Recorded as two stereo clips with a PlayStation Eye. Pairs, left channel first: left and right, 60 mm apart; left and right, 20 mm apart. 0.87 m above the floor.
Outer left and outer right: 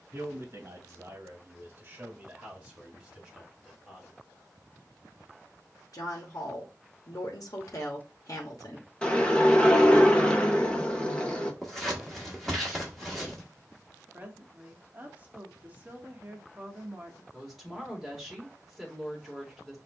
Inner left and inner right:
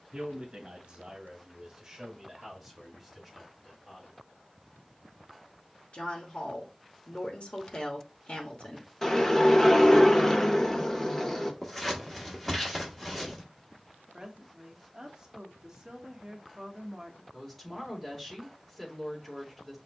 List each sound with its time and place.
0.1 s a man speaking: 40° right (ahead or behind), 1.7 m; by 4.1 s centre (ahead or behind), 3.5 m
5.9 s a woman speaking: 75° left (ahead or behind), 1.1 m
9.0 s a whoosh: 15° left (ahead or behind), 0.9 m
11.6 s scissors: 5° left (ahead or behind), 1.9 m
14.1 s a woman speaking: 25° right (ahead or behind), 1.3 m
17.3 s a woman speaking: centre (ahead or behind), 2.5 m